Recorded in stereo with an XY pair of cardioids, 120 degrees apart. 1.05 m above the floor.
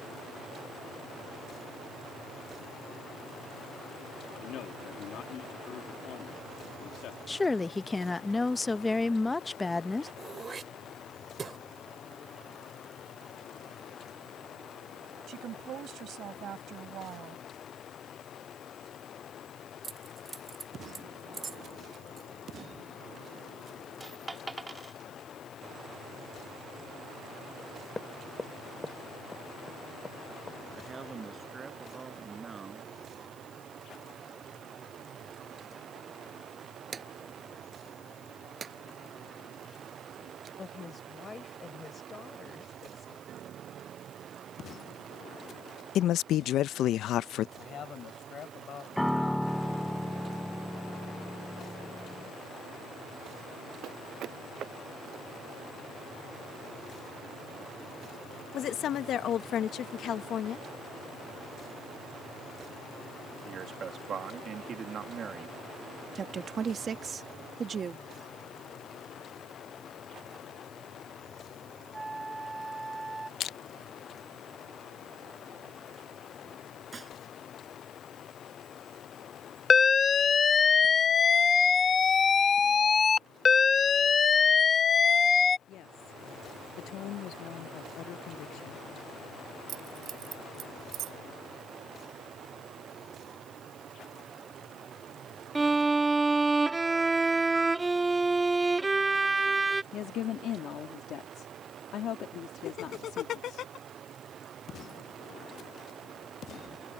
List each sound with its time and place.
4.3 s a man speaking: 65° left
7.3 s a woman speaking: 15° left
10.2 s throat clearing: 35° right
15.3 s a woman speaking: 60° right
19.8 s keys jangling: 25° right
24.0 s a dropped coin: 20° right
27.6 s knocking: 15° left
30.7 s a man speaking: 30° right
36.9 s a drawer: 30° right
40.6 s a woman speaking: 30° left
43.3 s a piano: 55° right
46.0 s a man speaking: 65° left
47.6 s a man speaking: 50° left
49.0 s a piano: straight ahead
53.8 s footsteps: 65° right
58.5 s a woman speaking: 60° left
63.5 s a man speaking: 50° right
66.2 s a woman speaking: 40° right
71.9 s a flute: 15° right
73.4 s crushing: 60° left
76.9 s dishes clattering: 25° right
79.7 s an alarm: 35° left
85.7 s a woman speaking: 65° left
89.7 s keys jangling: 65° right
95.5 s a violin: 20° right
99.9 s a woman speaking: 60° left
102.7 s laughter: 55° left